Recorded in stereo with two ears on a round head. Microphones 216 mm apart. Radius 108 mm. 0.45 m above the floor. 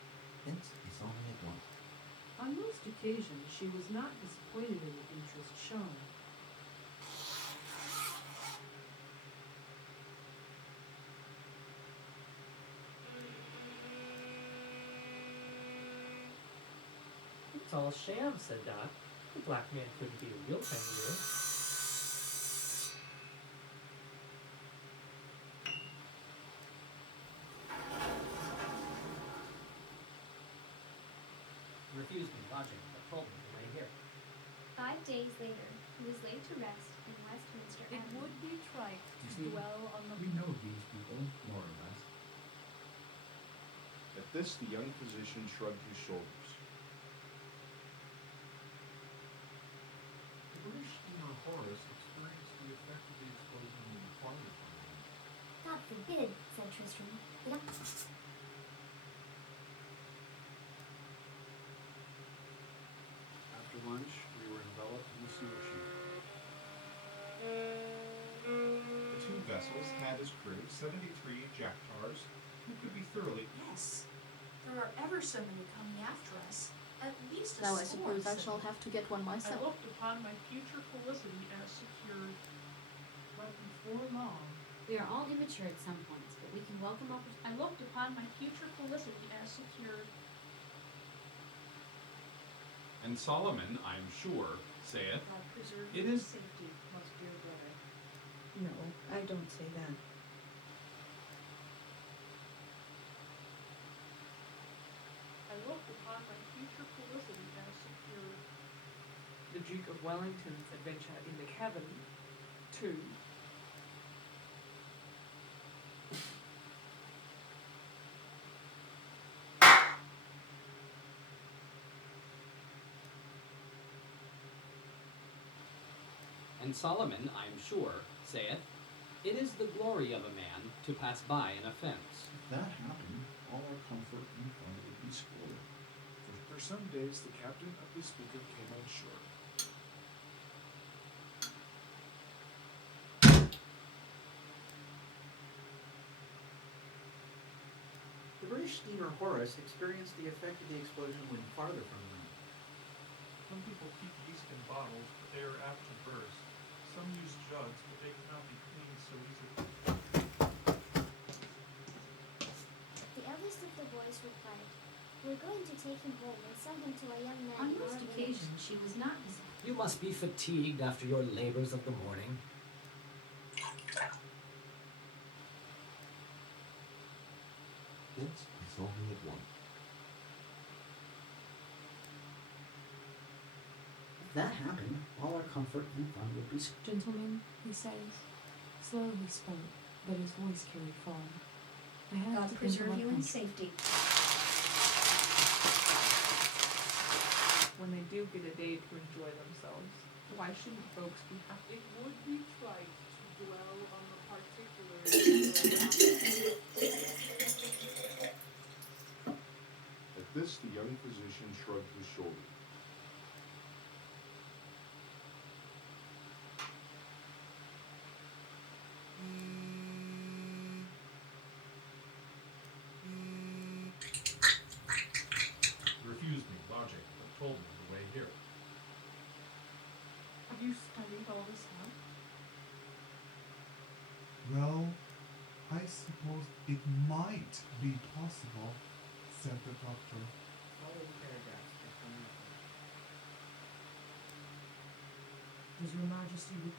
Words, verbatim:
Hence, it's only a daughter. On most occasions, she was not disappointed in the interest shown. It's all sham, said Dot. The black man couldn't be a real kangaroo. Refused me lodging, but told me to wait here. Five days later, he was laid to rest in Westminster Abbey. It would be trite to see, dwell on the... We know these people, more or less. At this, the young physician shrugged his shoulders. The British steamer Horace experienced the effect of the explosion in the fire department. God forbid, said Tristram. But after lunch, we were enveloped in the sewer sheet. The two vessels had as crew seventy-three jack tars who could be thoroughly... Yes, there are ever so many coming after us. At least a Now I suppose I shall have to get one myself. I looked upon my future felicity as secured. But before long... We are all immature at some points, but we can welcome up... I looked upon my future felicity as secured. And Solomon, I am sure, saith, God preserve it is safety, most dear brother. No, I don't say that. I looked upon my future felicity as secured. The Duke of Wellington's adventure in the cabin, two. And Solomon, I am sure, saith, it is the glory of a man to pass by an offence. If that happened, all our comfort and fun would be spoiled. For some days, the captain of the Speaker came on shore. The British steamer Horace experienced the effect of the explosion when farther from land. Some people keep yeast in bottles, but they are apt to burst. Some use jugs, but they cannot be cleaned so easily. The eldest of the boys replied, we're going to take him home and sell him to a young man. On most occasions, she was not disappointed. You must be fatigued after your labors of the morning. Yes, it's only at one. If that happened, all our comfort and fun would be... Gentlemen, he says. Slowly spoke, but his voice carried far. I have God to preserve you in safety. When they do get a day to enjoy themselves, why shouldn't folks be happy? It would be trite to dwell on the particulars. At this, the young physician shrugged his shoulders. Refused me lodging, but told me the way here. Have you studied all this out? Well, I suppose it might be possible, said the doctor. Follow the paragraphs. Does your Majesty require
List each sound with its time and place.
0.5 s a man speaking: 40° left (ahead or behind), 1.0 m
2.4 s a woman speaking: 5° left (ahead or behind), 1.4 m
7.0 s a zipper: 50° right (ahead or behind), 1.2 m
13.0 s a violin: 45° right (ahead or behind), 0.9 m
17.5 s a man speaking: 25° left (ahead or behind), 1.1 m
20.6 s sawing: 50° right (ahead or behind), 2.5 m
25.6 s a piano: 50° left (ahead or behind), 0.6 m
27.2 s a sliding door: 35° right (ahead or behind), 1.3 m
31.9 s a man speaking: 15° right (ahead or behind), 1.7 m
34.8 s a woman speaking: 55° right (ahead or behind), 1.8 m
37.9 s a woman speaking: 10° right (ahead or behind), 0.8 m
39.2 s a man speaking: 40° right (ahead or behind), 1.7 m
44.1 s a man speaking: 20° right (ahead or behind), 0.8 m
50.5 s a man speaking: 50° right (ahead or behind), 2 m
55.6 s a woman speaking: 60° right (ahead or behind), 1.7 m
57.7 s writing: 50° right (ahead or behind), 1.8 m
63.5 s a man speaking: 10° left (ahead or behind), 1.0 m
65.2 s a violin: 55° right (ahead or behind), 1.1 m
69.1 s a man speaking: 55° right (ahead or behind), 2.5 m
73.5 s a woman speaking: 50° right (ahead or behind), 2 m
77.6 s a woman speaking: 15° left (ahead or behind), 0.7 m
79.4 s a woman speaking: 30° right (ahead or behind), 1.6 m
83.4 s a woman speaking: 45° right (ahead or behind), 1.7 m
84.9 s a woman speaking: 35° right (ahead or behind), 1.4 m
87.4 s a woman speaking: 20° right (ahead or behind), 1.5 m
93.0 s a man speaking: 55° right (ahead or behind), 1.5 m
95.2 s a woman speaking: 50° right (ahead or behind), 1.6 m
98.5 s a woman speaking: 5° left (ahead or behind), 1.2 m
105.5 s a woman speaking: 10° right (ahead or behind), 1.2 m
109.5 s a woman speaking: 5° left (ahead or behind), 0.9 m
116.1 s a snare drum: 45° right (ahead or behind), 2 m
119.6 s a clap: 5° left (ahead or behind), 0.9 m
126.6 s a man speaking: 25° left (ahead or behind), 0.7 m
132.3 s a man speaking: 30° right (ahead or behind), 1.0 m
136.5 s a man speaking: 5° right (ahead or behind), 1.0 m
139.6 s a bell: 25° right (ahead or behind), 0.9 m
143.2 s a door slam: 65° right (ahead or behind), 2 m
148.4 s a man speaking: 15° right (ahead or behind), 1.3 m
153.5 s a man speaking: 30° right (ahead or behind), 1.8 m
159.6 s running footsteps: 30° left (ahead or behind), 0.9 m; by 161.1 s 50° left (ahead or behind), 0.6 m
161.3 s footsteps: 65° right (ahead or behind), 0.9 m; by 163.1 s 55° right (ahead or behind), 1.9 m
163.2 s a woman speaking: 15° left (ahead or behind), 1.0 m
167.6 s a woman speaking: 65° right (ahead or behind), 1.7 m
169.6 s a man speaking: 20° left (ahead or behind), 0.9 m
173.5 s dripping: 30° left (ahead or behind), 1.0 m
178.2 s a man speaking: 30° left (ahead or behind), 1.3 m
184.2 s a man speaking: 20° left (ahead or behind), 1.6 m
186.8 s a woman speaking: 10° right (ahead or behind), 0.8 m
192.3 s a woman speaking: 40° right (ahead or behind), 2 m
193.8 s crumpling: 85° right, 0.5 m
197.8 s a woman speaking: 5° left (ahead or behind), 0.9 m
201.7 s a woman speaking: 20° left (ahead or behind), 1.3 m
205.1 s a splash: 45° right (ahead or behind), 1.5 m
210.2 s a man speaking: 20° left (ahead or behind), 0.7 m
216.6 s a gunshot: 45° right (ahead or behind), 0.7 m
219.2 s a phone buzzing: 35° right (ahead or behind), 0.7 m
224.0 s chewing: 60° right (ahead or behind), 1.8 m
226.0 s a man speaking: 40° right (ahead or behind), 2 m
230.5 s a woman speaking: 15° left (ahead or behind), 1.3 m
234.4 s a man speaking: 30° left (ahead or behind), 1.6 m
240.7 s a man speaking: 40° right (ahead or behind), 1.9 m
245.8 s a woman speaking: 30° left (ahead or behind), 1.2 m